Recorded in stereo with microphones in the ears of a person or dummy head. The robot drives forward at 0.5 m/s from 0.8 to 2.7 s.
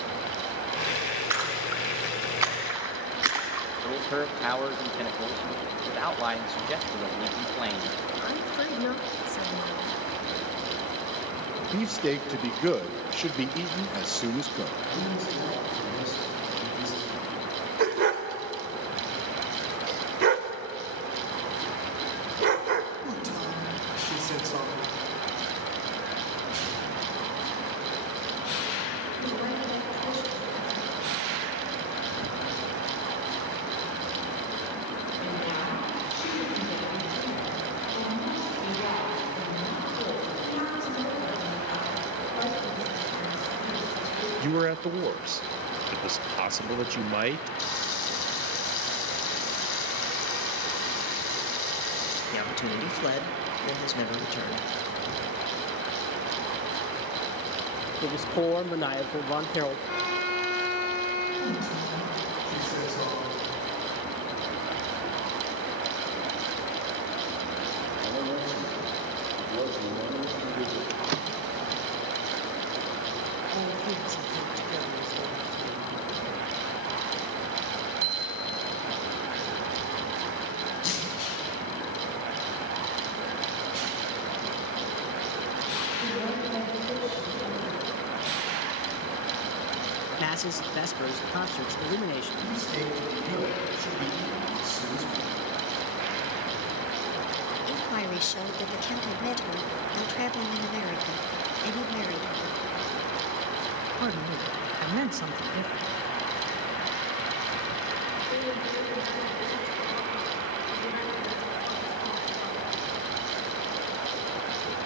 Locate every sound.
1.3 s a splash: 15° right (ahead or behind), 3 m; by 3.7 s 20° right (ahead or behind), 2.5 m
3.8 s a man speaking: centre (ahead or behind), 0.6 m
8.2 s a woman speaking: 85° left, 1.3 m
11.7 s a man speaking: 5° right (ahead or behind), 0.7 m
14.9 s a man speaking: 70° left (ahead or behind), 9 m
17.8 s a dog barking: 55° right (ahead or behind), 1.3 m
23.0 s a man speaking: 40° right (ahead or behind), 3 m
29.2 s a woman speaking: 85° left, 8 m
35.2 s a woman speaking: 45° left (ahead or behind), 4 m
40.4 s a woman speaking: 40° left (ahead or behind), 7.5 m
44.4 s a man speaking: 45° right (ahead or behind), 0.5 m
47.6 s frying: 55° left (ahead or behind), 3 m
52.3 s a man speaking: 60° left (ahead or behind), 1.6 m
58.0 s a man speaking: 15° left (ahead or behind), 0.6 m
59.9 s a violin: 65° left (ahead or behind), 9.5 m
61.4 s a man speaking: 50° left (ahead or behind), 8.5 m
68.0 s a man speaking: 40° right (ahead or behind), 2.5 m
70.9 s a drawer: 60° right (ahead or behind), 0.6 m
73.5 s a woman speaking: 60° right (ahead or behind), 1.6 m
78.0 s a chime: 65° right (ahead or behind), 1.8 m
80.8 s tearing paper: 70° left (ahead or behind), 5 m
86.0 s a woman speaking: 15° left (ahead or behind), 6.5 m
90.2 s a man speaking: 70° left (ahead or behind), 0.7 m
92.4 s a man speaking: 55° right (ahead or behind), 6 m
97.7 s a woman speaking: 40° left (ahead or behind), 1.0 m
104.0 s a man speaking: 70° right (ahead or behind), 0.9 m
108.3 s a woman speaking: 80° left, 5 m